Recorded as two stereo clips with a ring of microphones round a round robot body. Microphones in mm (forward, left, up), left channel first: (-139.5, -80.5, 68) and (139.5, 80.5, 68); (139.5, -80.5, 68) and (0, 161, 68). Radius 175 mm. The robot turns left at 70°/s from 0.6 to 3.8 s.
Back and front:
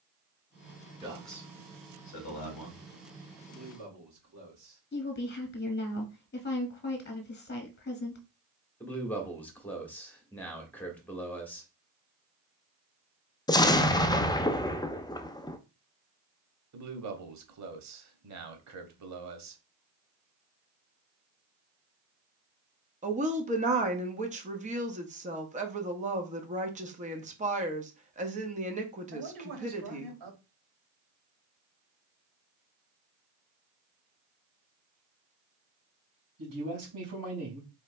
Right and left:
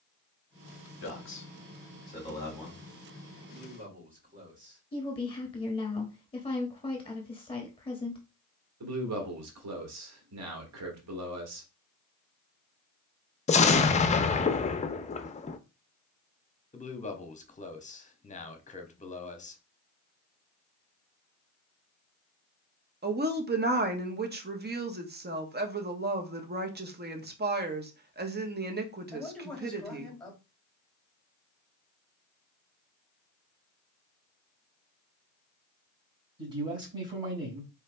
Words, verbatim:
Ducks, said the loud one. Blue Bubble was close. He will be happier now, if I am quite out of his sight at present. The Blue Bubble was close. Now it curved below us. The Blue Bubble was close. Now it curved below us. A will benign in which reveals itself ever the love that righteously inspires, as in the iniquitous cupidity. Did you ask me for my name?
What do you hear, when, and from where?
1.0 s a man speaking: 45° right, 2.5 m; by 2.8 s 170° right, 2.5 m
3.5 s a man speaking: 85° left, 3.5 m; by 4.8 s 60° left, 3.5 m
4.9 s a woman speaking: 120° right, 1.4 m
8.8 s a man speaking: 125° left, 1.5 m
13.5 s an explosion: 85° right, 0.6 m
16.7 s a man speaking: straight ahead, 1.3 m
23.0 s a woman speaking: 85° left, 1.1 m
29.1 s a man speaking: 25° left, 3 m
36.4 s a man speaking: 45° left, 3.5 m